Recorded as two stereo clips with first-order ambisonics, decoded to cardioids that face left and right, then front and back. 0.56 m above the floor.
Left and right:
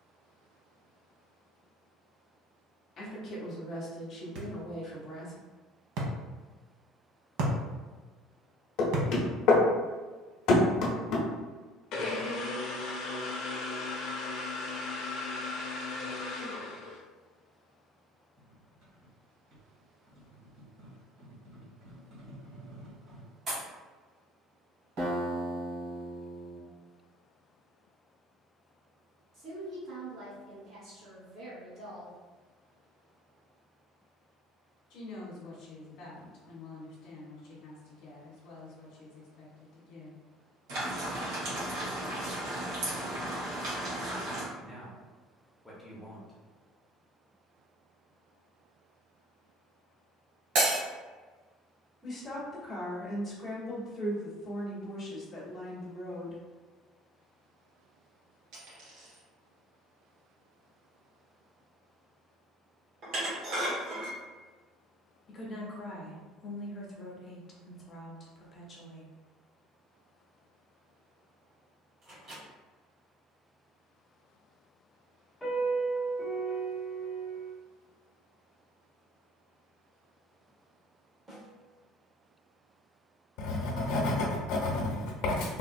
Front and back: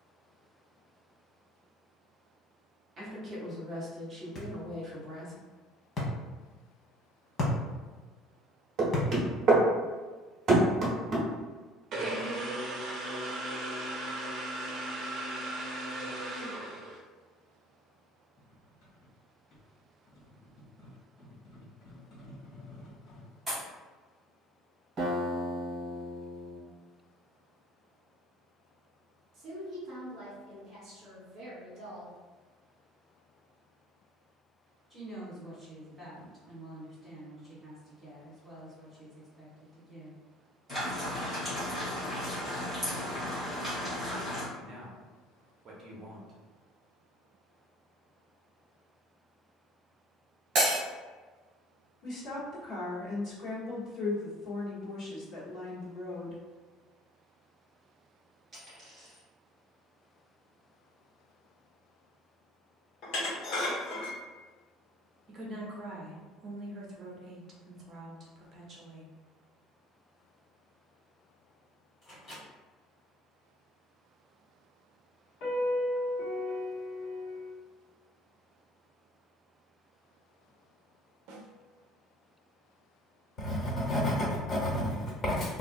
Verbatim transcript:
After Kit was arrested, she ran away from Brass. Soon he found life in Esther very dull. She knows what she's about and will understand what she has to get as well as what she's expected to give. Now, what do you want? We stopped the car and scrambled through the thorny bushes that lined the road. He could not cry, only her throat ached and throbbed perpetually.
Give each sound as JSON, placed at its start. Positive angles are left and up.
{"t": 3.0, "sound": "a woman speaking", "azimuth_deg": 135, "distance_m": 1.0}
{"t": 4.3, "sound": "a thud", "azimuth_deg": -65, "distance_m": 0.7}
{"t": 8.8, "sound": "knocking", "azimuth_deg": 125, "distance_m": 0.7}
{"t": 11.9, "sound": "a blender", "azimuth_deg": 130, "distance_m": 0.6}
{"t": 18.4, "sound": "cutlery clinking", "azimuth_deg": -50, "distance_m": 1.5}
{"t": 23.5, "sound": "a pop", "azimuth_deg": -115, "distance_m": 1.5}
{"t": 25.0, "sound": "a guitar", "azimuth_deg": -125, "distance_m": 1.5}
{"t": 29.3, "sound": "a woman speaking", "azimuth_deg": -135, "distance_m": 1.6}
{"t": 34.9, "sound": "a woman speaking", "azimuth_deg": 100, "distance_m": 1.1}
{"t": 40.7, "sound": "frying", "azimuth_deg": -90, "distance_m": 1.6}
{"t": 44.5, "sound": "a man speaking", "azimuth_deg": 175, "distance_m": 0.8}
{"t": 50.5, "sound": "breaking glass", "azimuth_deg": -125, "distance_m": 1.4}
{"t": 52.0, "sound": "a woman speaking", "azimuth_deg": 0, "distance_m": 1.3}
{"t": 58.5, "sound": "a dropped coin", "azimuth_deg": -105, "distance_m": 1.7}
{"t": 63.0, "sound": "dishes clattering", "azimuth_deg": -40, "distance_m": 0.9}
{"t": 65.3, "sound": "a woman speaking", "azimuth_deg": 140, "distance_m": 0.7}
{"t": 72.0, "sound": "a microwave", "azimuth_deg": -50, "distance_m": 1.7}
{"t": 75.4, "sound": "a piano", "azimuth_deg": 10, "distance_m": 0.9}
{"t": 81.3, "sound": "a snare drum", "azimuth_deg": -165, "distance_m": 0.6}
{"t": 83.4, "sound": "writing", "azimuth_deg": 70, "distance_m": 0.6}